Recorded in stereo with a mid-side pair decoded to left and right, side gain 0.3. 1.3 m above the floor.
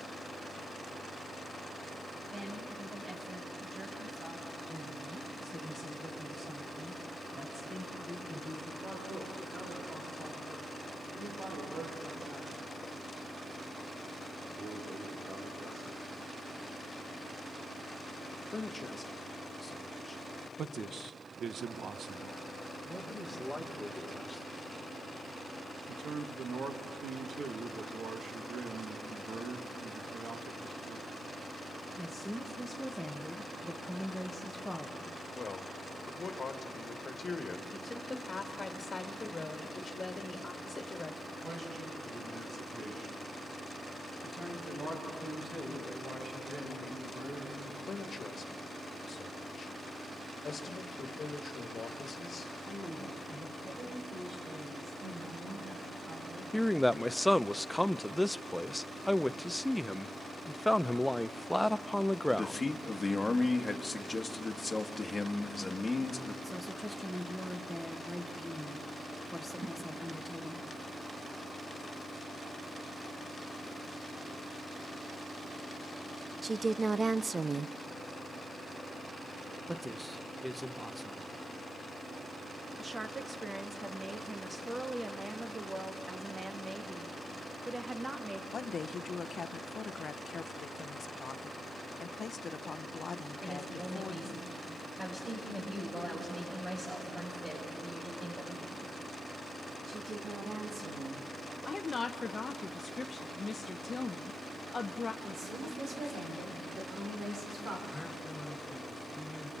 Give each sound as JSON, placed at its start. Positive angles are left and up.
{"t": 2.3, "sound": "a woman speaking", "azimuth_deg": -30, "distance_m": 7.0}
{"t": 4.7, "sound": "a woman speaking", "azimuth_deg": -45, "distance_m": 10.0}
{"t": 8.8, "sound": "a man speaking", "azimuth_deg": -60, "distance_m": 5.5}
{"t": 14.6, "sound": "a man speaking", "azimuth_deg": -55, "distance_m": 3.5}
{"t": 18.5, "sound": "a man speaking", "azimuth_deg": 35, "distance_m": 1.5}
{"t": 20.6, "sound": "a man speaking", "azimuth_deg": -70, "distance_m": 1.0}
{"t": 22.8, "sound": "a man speaking", "azimuth_deg": 0, "distance_m": 6.0}
{"t": 25.9, "sound": "a man speaking", "azimuth_deg": -70, "distance_m": 1.5}
{"t": 32.0, "sound": "a woman speaking", "azimuth_deg": 5, "distance_m": 1.5}
{"t": 35.4, "sound": "a man speaking", "azimuth_deg": 50, "distance_m": 1.8}
{"t": 37.7, "sound": "a woman speaking", "azimuth_deg": 40, "distance_m": 2.0}
{"t": 41.2, "sound": "a man speaking", "azimuth_deg": -60, "distance_m": 7.5}
{"t": 44.2, "sound": "a man speaking", "azimuth_deg": -30, "distance_m": 8.0}
{"t": 47.9, "sound": "a man speaking", "azimuth_deg": 60, "distance_m": 1.7}
{"t": 52.6, "sound": "a woman speaking", "azimuth_deg": -45, "distance_m": 4.5}
{"t": 55.0, "sound": "a woman speaking", "azimuth_deg": -50, "distance_m": 8.0}
{"t": 56.5, "sound": "a man speaking", "azimuth_deg": 10, "distance_m": 0.5}
{"t": 62.3, "sound": "a man speaking", "azimuth_deg": 30, "distance_m": 1.7}
{"t": 66.4, "sound": "a woman speaking", "azimuth_deg": 0, "distance_m": 1.7}
{"t": 69.6, "sound": "a thud", "azimuth_deg": -30, "distance_m": 4.5}
{"t": 76.4, "sound": "a woman speaking", "azimuth_deg": -40, "distance_m": 0.5}
{"t": 79.7, "sound": "a man speaking", "azimuth_deg": -10, "distance_m": 1.1}
{"t": 82.8, "sound": "a woman speaking", "azimuth_deg": -30, "distance_m": 1.5}
{"t": 88.5, "sound": "a woman speaking", "azimuth_deg": 60, "distance_m": 0.7}
{"t": 93.4, "sound": "a woman speaking", "azimuth_deg": -30, "distance_m": 7.0}
{"t": 99.9, "sound": "a woman speaking", "azimuth_deg": -55, "distance_m": 2.0}
{"t": 101.7, "sound": "a woman speaking", "azimuth_deg": 45, "distance_m": 0.7}
{"t": 105.2, "sound": "a woman speaking", "azimuth_deg": -70, "distance_m": 4.0}
{"t": 107.9, "sound": "a man speaking", "azimuth_deg": 20, "distance_m": 5.0}